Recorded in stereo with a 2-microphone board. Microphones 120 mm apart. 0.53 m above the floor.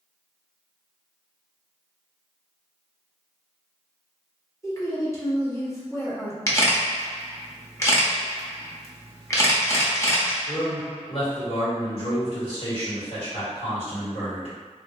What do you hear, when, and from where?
4.6 s a woman speaking: 25° left (ahead or behind), 1.2 m
6.5 s a camera shutter: 25° left (ahead or behind), 0.8 m
10.5 s a man speaking: 55° left (ahead or behind), 1.8 m